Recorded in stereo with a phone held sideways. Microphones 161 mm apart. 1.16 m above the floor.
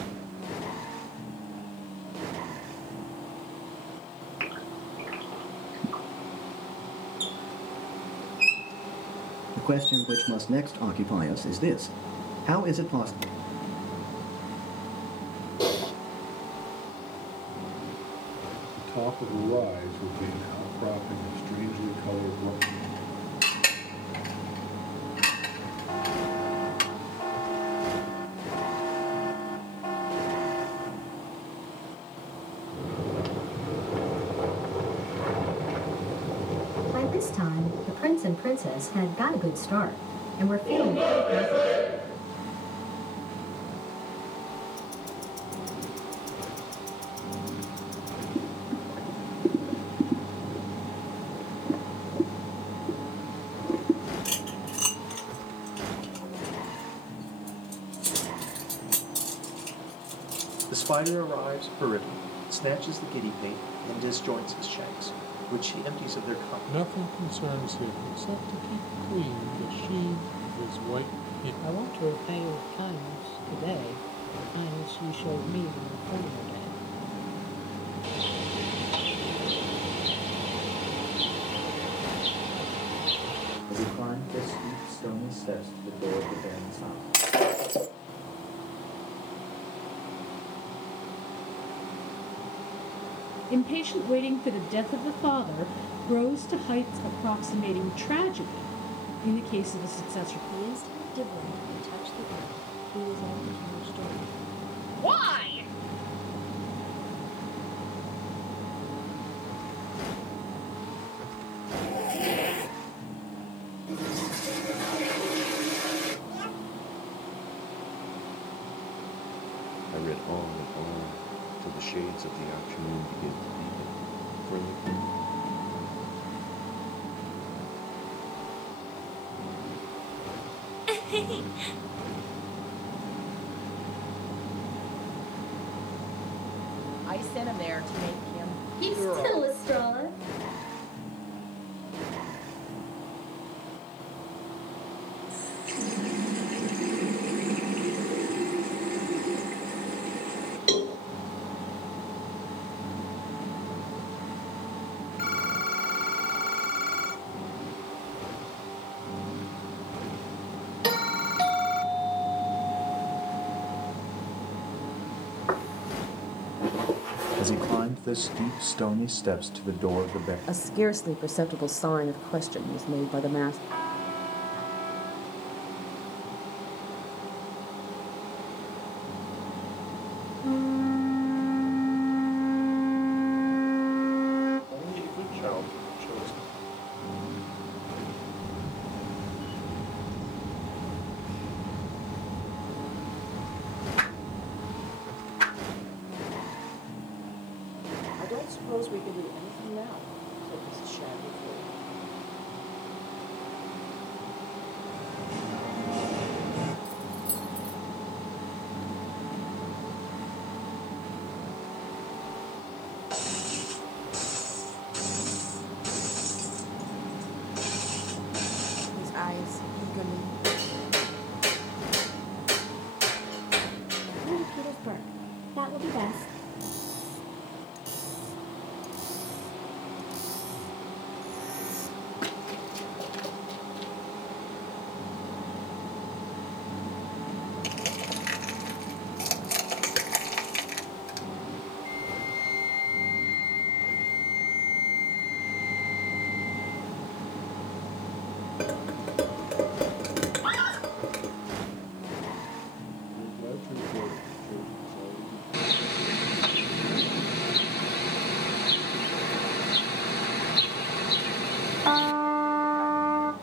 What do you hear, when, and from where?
4.4 s a gasp: 10° right (ahead or behind), 4.5 m
7.2 s a squeak: 50° right (ahead or behind), 1.7 m
9.6 s a man speaking: 55° right (ahead or behind), 0.9 m
13.2 s a clap: 40° right (ahead or behind), 1.0 m
15.6 s typing on a keyboard: 25° left (ahead or behind), 1.0 m
18.8 s a man speaking: 75° right (ahead or behind), 1.5 m
22.6 s dishes clattering: 55° left (ahead or behind), 0.9 m
25.9 s a buzzer: 25° left (ahead or behind), 3 m
32.7 s snoring: centre (ahead or behind), 2.5 m
36.9 s a woman speaking: 10° right (ahead or behind), 5.5 m
40.6 s a shout: 5° left (ahead or behind), 2.5 m
44.7 s ticking: 20° left (ahead or behind), 2.5 m
48.4 s boiling: 5° right (ahead or behind), 0.5 m
54.2 s cutlery clinking: centre (ahead or behind), 5.5 m
60.7 s a man speaking: 30° right (ahead or behind), 1.3 m
66.7 s a man speaking: 35° right (ahead or behind), 0.6 m
71.6 s a man speaking: 40° left (ahead or behind), 0.6 m
78.0 s a bird: 45° right (ahead or behind), 2 m
83.7 s a man speaking: 25° right (ahead or behind), 2 m
87.1 s breaking glass: 50° left (ahead or behind), 1.6 m
93.5 s a woman speaking: 45° left (ahead or behind), 0.6 m
100.5 s a woman speaking: 35° right (ahead or behind), 1.6 m
105.0 s a shout: 80° left, 1.5 m
111.7 s a zipper: 50° left (ahead or behind), 0.7 m
113.9 s a toilet flushing: 10° left (ahead or behind), 4.5 m
116.2 s a child speaking: 20° left (ahead or behind), 5.5 m
119.9 s a man speaking: 60° left (ahead or behind), 0.6 m
124.9 s a guitar: 5° right (ahead or behind), 4.5 m
130.9 s a giggle: centre (ahead or behind), 0.6 m
137.1 s a woman speaking: 5° right (ahead or behind), 1.3 m
138.8 s a woman speaking: 70° left (ahead or behind), 1.8 m
145.3 s a running tap: 55° right (ahead or behind), 0.7 m
150.7 s a cowbell: 45° right (ahead or behind), 1.2 m
155.2 s a phone ringing: 55° left (ahead or behind), 0.7 m
160.8 s a doorbell: 25° right (ahead or behind), 0.9 m
165.5 s footsteps: 25° left (ahead or behind), 4 m; by 167.9 s 15° left (ahead or behind), 6 m
167.4 s a man speaking: 30° right (ahead or behind), 1.0 m
170.5 s a woman speaking: 15° left (ahead or behind), 0.6 m
173.7 s a trumpet: 10° right (ahead or behind), 3.5 m
180.4 s a flute: 15° left (ahead or behind), 0.7 m
184.7 s a man speaking: 40° left (ahead or behind), 2 m
188.4 s a camera shutter: 5° left (ahead or behind), 4 m
194.0 s a whoosh: 35° right (ahead or behind), 2.5 m
198.2 s a woman speaking: 15° right (ahead or behind), 3 m
204.9 s singing: 40° right (ahead or behind), 2 m
206.8 s keys jangling: 5° left (ahead or behind), 2 m
213.1 s breaking glass: centre (ahead or behind), 4 m
219.0 s a woman speaking: 20° right (ahead or behind), 0.7 m
220.4 s hammering: 15° right (ahead or behind), 3 m
224.2 s a woman speaking: 35° right (ahead or behind), 0.7 m
226.6 s cutlery clinking: 80° right, 1.7 m
232.2 s running footsteps: 30° left (ahead or behind), 4 m; by 233.9 s 35° left (ahead or behind), 2.5 m
237.6 s crushing: 65° left (ahead or behind), 1.4 m
241.8 s a flute: 25° right (ahead or behind), 3.5 m
248.6 s dishes clattering: 5° right (ahead or behind), 3 m
250.4 s a scream: centre (ahead or behind), 4.5 m
253.2 s a man speaking: 70° left (ahead or behind), 1.1 m
255.5 s a bird: 70° left (ahead or behind), 1.0 m
261.8 s a trumpet: 25° right (ahead or behind), 1.2 m